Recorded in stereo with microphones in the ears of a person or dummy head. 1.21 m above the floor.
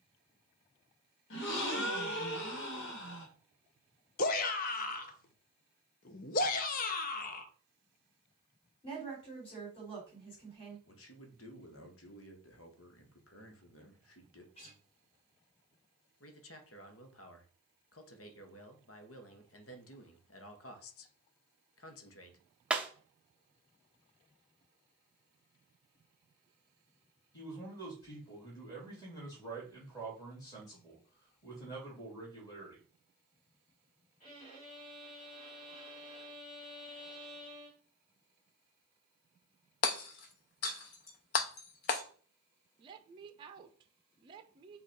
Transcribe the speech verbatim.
Ned Rector observed the look in his companion. What she would do without Julian to help her in preparing for them, she did. Read the chapter on willpower. Cultivate your will by willing and then doing at all costs. Concentrate. He was one of those people who do everything that is right and proper and sensible with inevitable regularity. Let me out! Let me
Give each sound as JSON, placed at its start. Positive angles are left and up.
{"t": 1.3, "sound": "a gasp", "side_deg": 70, "distance_m": 1.3}
{"t": 4.2, "sound": "a shout", "side_deg": 40, "distance_m": 0.7}
{"t": 8.8, "sound": "a woman speaking", "side_deg": 30, "distance_m": 3.0}
{"t": 10.9, "sound": "a man speaking", "side_deg": 65, "distance_m": 1.2}
{"t": 14.6, "sound": "a guitar", "side_deg": 40, "distance_m": 2.5}
{"t": 16.2, "sound": "a man speaking", "side_deg": 65, "distance_m": 1.0}
{"t": 22.7, "sound": "breaking glass", "side_deg": 0, "distance_m": 0.6}
{"t": 27.3, "sound": "a man speaking", "side_deg": 20, "distance_m": 2.5}
{"t": 34.2, "sound": "a violin", "side_deg": 45, "distance_m": 2.5}
{"t": 39.8, "sound": "hammering", "side_deg": 40, "distance_m": 0.6}
{"t": 42.8, "sound": "a woman speaking", "side_deg": -35, "distance_m": 0.8}